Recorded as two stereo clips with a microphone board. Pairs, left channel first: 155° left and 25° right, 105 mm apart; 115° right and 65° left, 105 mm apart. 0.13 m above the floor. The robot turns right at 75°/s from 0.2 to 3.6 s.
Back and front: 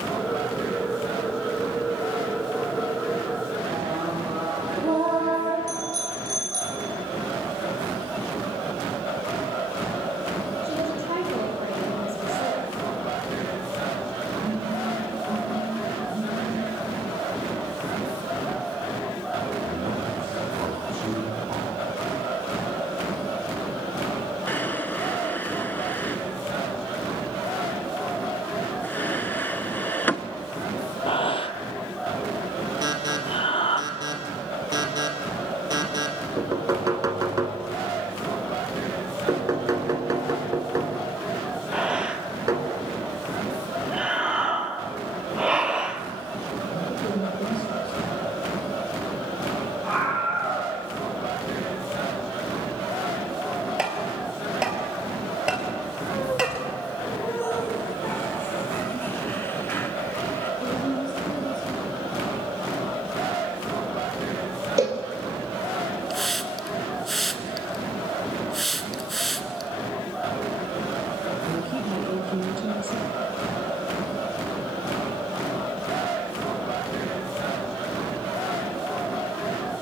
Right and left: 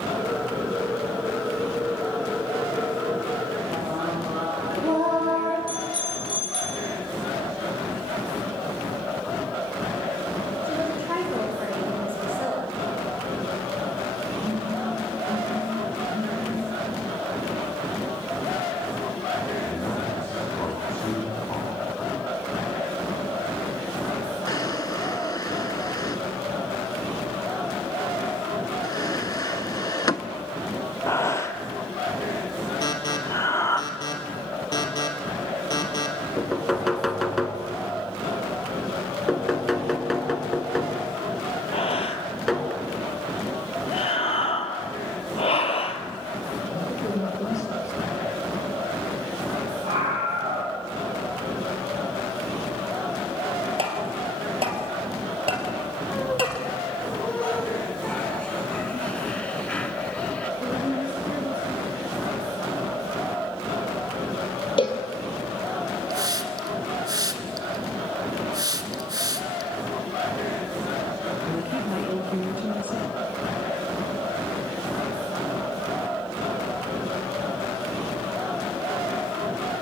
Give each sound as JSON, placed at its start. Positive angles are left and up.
{"t": 3.7, "sound": "singing", "azimuth_deg": 20, "distance_m": 4.0}
{"t": 5.7, "sound": "a bicycle bell", "azimuth_deg": -75, "distance_m": 3.5}
{"t": 10.6, "sound": "a woman speaking", "azimuth_deg": -5, "distance_m": 6.5}
{"t": 14.4, "sound": "a phone buzzing", "azimuth_deg": 15, "distance_m": 6.5}
{"t": 19.6, "sound": "a man speaking", "azimuth_deg": -50, "distance_m": 8.0}
{"t": 24.5, "sound": "a drawer", "azimuth_deg": -140, "distance_m": 0.7}
{"t": 31.1, "sound": "breathing", "azimuth_deg": -175, "distance_m": 0.9}
{"t": 32.8, "sound": "an alarm", "azimuth_deg": -65, "distance_m": 2.5}
{"t": 36.4, "sound": "knocking", "azimuth_deg": -20, "distance_m": 1.6}
{"t": 41.7, "sound": "breathing", "azimuth_deg": -100, "distance_m": 1.2}
{"t": 46.7, "sound": "a man speaking", "azimuth_deg": -170, "distance_m": 5.0}
{"t": 49.8, "sound": "a scream", "azimuth_deg": 65, "distance_m": 6.0}
{"t": 53.8, "sound": "tapping", "azimuth_deg": 60, "distance_m": 3.0}
{"t": 56.1, "sound": "laughter", "azimuth_deg": -175, "distance_m": 1.2}
{"t": 60.6, "sound": "a woman speaking", "azimuth_deg": 140, "distance_m": 1.5}
{"t": 64.8, "sound": "a cowbell", "azimuth_deg": -75, "distance_m": 2.5}
{"t": 66.1, "sound": "a hiss", "azimuth_deg": 70, "distance_m": 1.2}
{"t": 71.4, "sound": "a woman speaking", "azimuth_deg": -5, "distance_m": 2.5}